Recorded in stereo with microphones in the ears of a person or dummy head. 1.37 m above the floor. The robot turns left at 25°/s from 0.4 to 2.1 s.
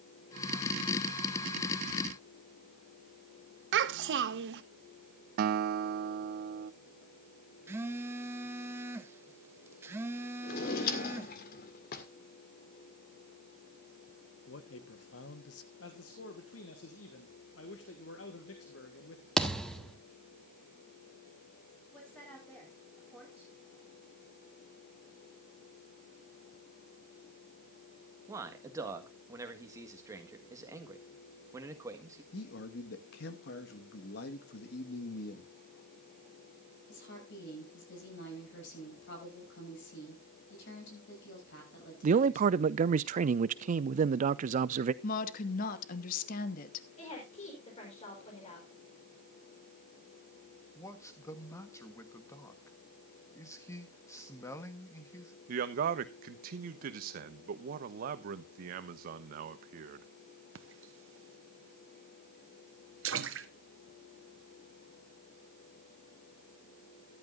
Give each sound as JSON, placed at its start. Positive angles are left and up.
{"t": 3.7, "sound": "a child speaking", "side_deg": -70, "distance_m": 1.0}
{"t": 5.4, "sound": "a guitar", "side_deg": -60, "distance_m": 0.5}
{"t": 7.7, "sound": "a phone buzzing", "side_deg": -15, "distance_m": 0.9}
{"t": 10.4, "sound": "a drawer", "side_deg": 55, "distance_m": 1.8}
{"t": 14.5, "sound": "a man speaking", "side_deg": 75, "distance_m": 1.3}
{"t": 15.8, "sound": "a man speaking", "side_deg": 70, "distance_m": 1.7}
{"t": 19.4, "sound": "a thud", "side_deg": 5, "distance_m": 1.3}
{"t": 21.9, "sound": "a woman speaking", "side_deg": 10, "distance_m": 4.5}
{"t": 28.3, "sound": "a man speaking", "side_deg": -20, "distance_m": 1.7}
{"t": 32.3, "sound": "a man speaking", "side_deg": 70, "distance_m": 1.6}
{"t": 36.9, "sound": "a woman speaking", "side_deg": 70, "distance_m": 8.0}
{"t": 42.0, "sound": "a man speaking", "side_deg": -45, "distance_m": 0.6}
{"t": 45.0, "sound": "a woman speaking", "side_deg": 55, "distance_m": 1.3}
{"t": 47.0, "sound": "a woman speaking", "side_deg": 40, "distance_m": 4.5}
{"t": 50.8, "sound": "a man speaking", "side_deg": 20, "distance_m": 1.5}
{"t": 55.5, "sound": "a man speaking", "side_deg": -55, "distance_m": 1.0}
{"t": 60.5, "sound": "a splash", "side_deg": -70, "distance_m": 1.1}